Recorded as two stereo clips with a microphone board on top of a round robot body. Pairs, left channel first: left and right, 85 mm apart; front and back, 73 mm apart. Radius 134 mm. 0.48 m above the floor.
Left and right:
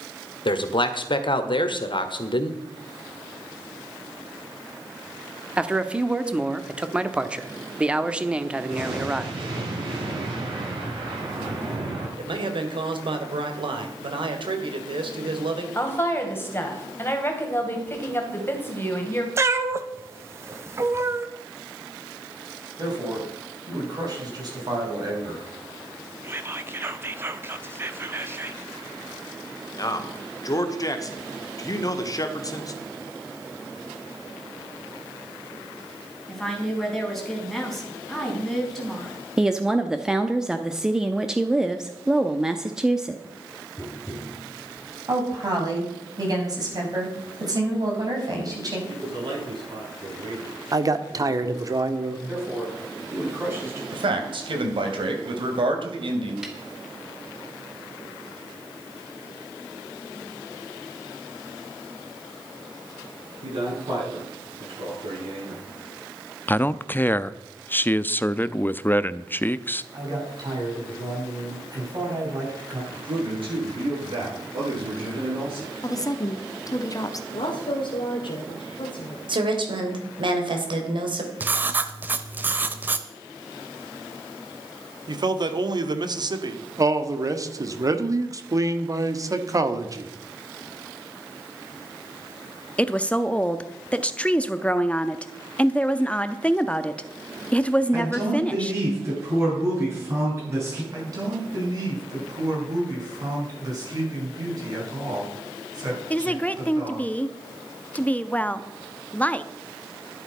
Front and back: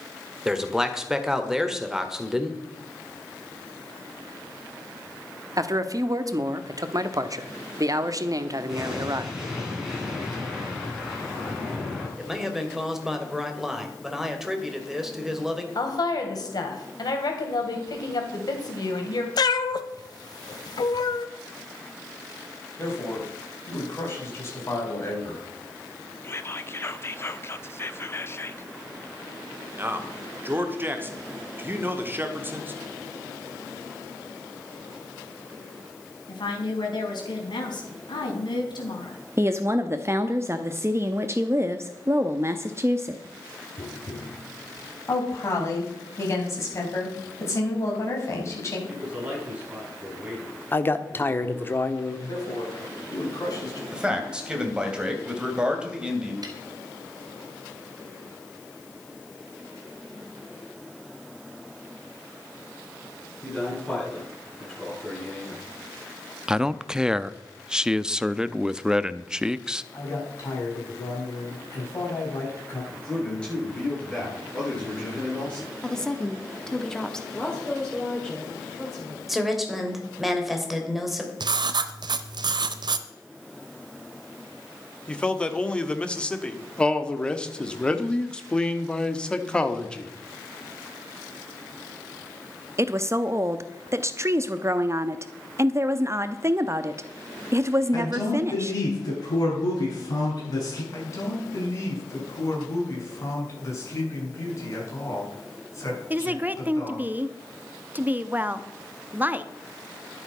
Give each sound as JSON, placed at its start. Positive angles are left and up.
{"t": 0.5, "sound": "a man speaking", "azimuth_deg": 95, "distance_m": 1.7}
{"t": 5.6, "sound": "a man speaking", "azimuth_deg": -165, "distance_m": 1.3}
{"t": 8.7, "sound": "an explosion", "azimuth_deg": -95, "distance_m": 7.0}
{"t": 12.2, "sound": "a man speaking", "azimuth_deg": -95, "distance_m": 2.5}
{"t": 15.8, "sound": "a woman speaking", "azimuth_deg": 25, "distance_m": 3.0}
{"t": 19.4, "sound": "a cat meowing", "azimuth_deg": -30, "distance_m": 0.7}
{"t": 22.8, "sound": "a man speaking", "azimuth_deg": -50, "distance_m": 5.5}
{"t": 26.2, "sound": "whispering", "azimuth_deg": -40, "distance_m": 1.3}
{"t": 29.8, "sound": "a man speaking", "azimuth_deg": 125, "distance_m": 2.0}
{"t": 36.3, "sound": "a woman speaking", "azimuth_deg": 0, "distance_m": 4.0}
{"t": 39.4, "sound": "a woman speaking", "azimuth_deg": -170, "distance_m": 1.0}
{"t": 43.8, "sound": "tapping", "azimuth_deg": 20, "distance_m": 2.0}
{"t": 45.1, "sound": "a woman speaking", "azimuth_deg": -50, "distance_m": 5.0}
{"t": 48.9, "sound": "a man speaking", "azimuth_deg": -110, "distance_m": 7.0}
{"t": 50.7, "sound": "a man speaking", "azimuth_deg": -55, "distance_m": 1.4}
{"t": 52.3, "sound": "a man speaking", "azimuth_deg": -30, "distance_m": 6.5}
{"t": 53.9, "sound": "a man speaking", "azimuth_deg": -105, "distance_m": 3.0}
{"t": 56.4, "sound": "a snare drum", "azimuth_deg": -175, "distance_m": 3.0}
{"t": 63.4, "sound": "a man speaking", "azimuth_deg": -80, "distance_m": 9.5}
{"t": 66.5, "sound": "a man speaking", "azimuth_deg": 110, "distance_m": 0.7}
{"t": 69.9, "sound": "a man speaking", "azimuth_deg": -50, "distance_m": 6.0}
{"t": 72.9, "sound": "a man speaking", "azimuth_deg": -80, "distance_m": 8.5}
{"t": 75.8, "sound": "a woman speaking", "azimuth_deg": 80, "distance_m": 1.5}
{"t": 77.3, "sound": "a woman speaking", "azimuth_deg": 85, "distance_m": 2.0}
{"t": 79.3, "sound": "a woman speaking", "azimuth_deg": -95, "distance_m": 3.0}
{"t": 81.4, "sound": "writing", "azimuth_deg": -160, "distance_m": 0.6}
{"t": 85.1, "sound": "a man speaking", "azimuth_deg": -75, "distance_m": 1.5}
{"t": 86.8, "sound": "a man speaking", "azimuth_deg": -70, "distance_m": 1.5}
{"t": 92.8, "sound": "a woman speaking", "azimuth_deg": 160, "distance_m": 0.8}
{"t": 97.9, "sound": "a man speaking", "azimuth_deg": -30, "distance_m": 7.0}
{"t": 100.9, "sound": "a man speaking", "azimuth_deg": -45, "distance_m": 6.0}
{"t": 106.1, "sound": "a woman speaking", "azimuth_deg": 145, "distance_m": 1.0}